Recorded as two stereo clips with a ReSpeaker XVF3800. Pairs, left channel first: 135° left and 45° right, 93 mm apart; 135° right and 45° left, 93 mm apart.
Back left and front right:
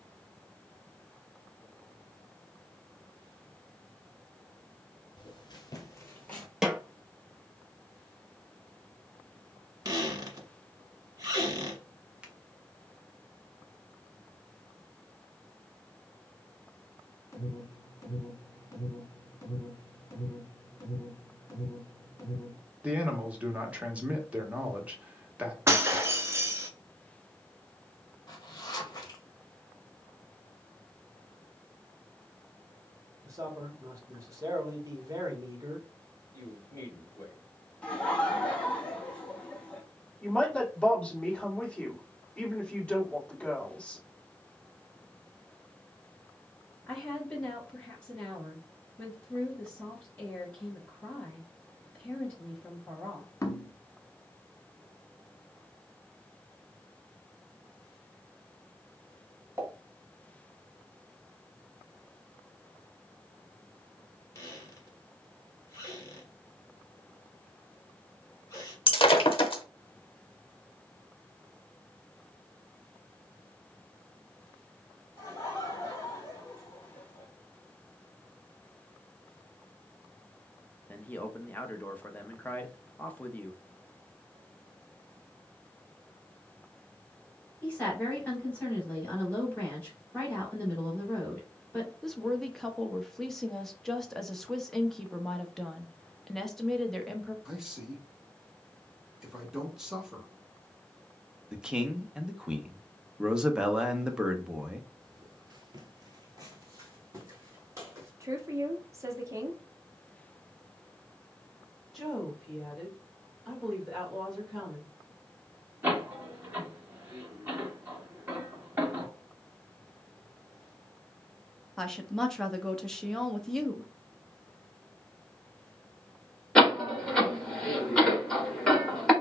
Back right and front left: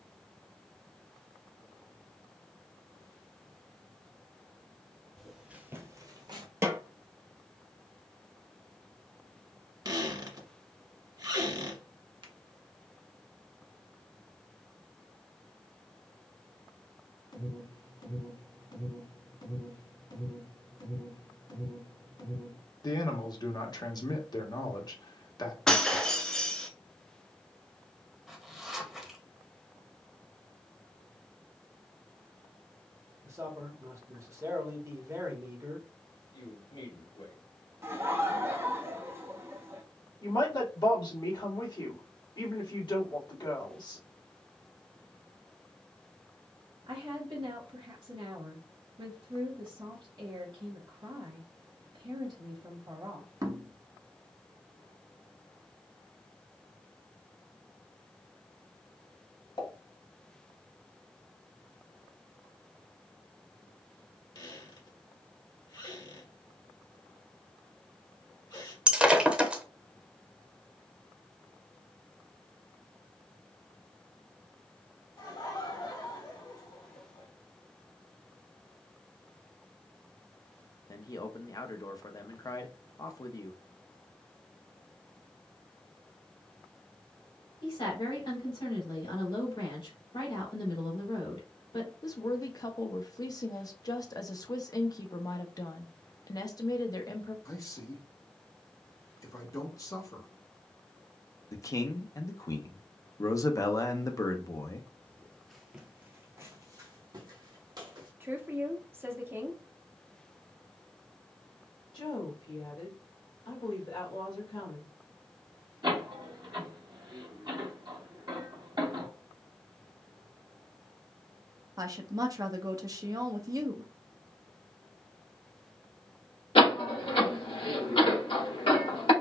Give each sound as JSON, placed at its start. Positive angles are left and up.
{"t": 5.2, "sound": "footsteps", "azimuth_deg": 140, "distance_m": 1.1}
{"t": 6.6, "sound": "a snare drum", "azimuth_deg": 35, "distance_m": 0.8}
{"t": 9.8, "sound": "a squeak", "azimuth_deg": 5, "distance_m": 1.4}
{"t": 12.2, "sound": "a finger snap", "azimuth_deg": 30, "distance_m": 0.8}
{"t": 17.3, "sound": "an alarm", "azimuth_deg": -170, "distance_m": 2.5}
{"t": 22.8, "sound": "a man speaking", "azimuth_deg": -115, "distance_m": 1.0}
{"t": 25.7, "sound": "breaking glass", "azimuth_deg": -55, "distance_m": 0.6}
{"t": 28.3, "sound": "a zipper", "azimuth_deg": 135, "distance_m": 1.1}
{"t": 33.2, "sound": "a man speaking", "azimuth_deg": 0, "distance_m": 1.3}
{"t": 36.3, "sound": "a man speaking", "azimuth_deg": -160, "distance_m": 2.0}
{"t": 37.8, "sound": "laughter", "azimuth_deg": 70, "distance_m": 0.7}
{"t": 40.2, "sound": "a woman speaking", "azimuth_deg": -150, "distance_m": 2.0}
{"t": 46.9, "sound": "a woman speaking", "azimuth_deg": 65, "distance_m": 1.5}
{"t": 53.4, "sound": "knocking", "azimuth_deg": 80, "distance_m": 0.8}
{"t": 59.6, "sound": "a pop", "azimuth_deg": -110, "distance_m": 1.2}
{"t": 64.3, "sound": "a squeak", "azimuth_deg": -170, "distance_m": 1.4}
{"t": 68.9, "sound": "breaking glass", "azimuth_deg": 125, "distance_m": 0.8}
{"t": 75.2, "sound": "laughter", "azimuth_deg": -170, "distance_m": 1.9}
{"t": 80.9, "sound": "a man speaking", "azimuth_deg": -160, "distance_m": 0.6}
{"t": 87.6, "sound": "a woman speaking", "azimuth_deg": -155, "distance_m": 2.5}
{"t": 92.0, "sound": "a woman speaking", "azimuth_deg": -140, "distance_m": 0.7}
{"t": 97.5, "sound": "a man speaking", "azimuth_deg": -125, "distance_m": 1.2}
{"t": 101.5, "sound": "a man speaking", "azimuth_deg": -120, "distance_m": 0.6}
{"t": 105.0, "sound": "footsteps", "azimuth_deg": -75, "distance_m": 0.8}
{"t": 108.2, "sound": "a woman speaking", "azimuth_deg": -10, "distance_m": 0.9}
{"t": 111.9, "sound": "a woman speaking", "azimuth_deg": -135, "distance_m": 1.7}
{"t": 115.8, "sound": "a door slam", "azimuth_deg": 20, "distance_m": 1.4}
{"t": 121.8, "sound": "a woman speaking", "azimuth_deg": 55, "distance_m": 0.7}
{"t": 126.5, "sound": "a door slam", "azimuth_deg": -145, "distance_m": 1.4}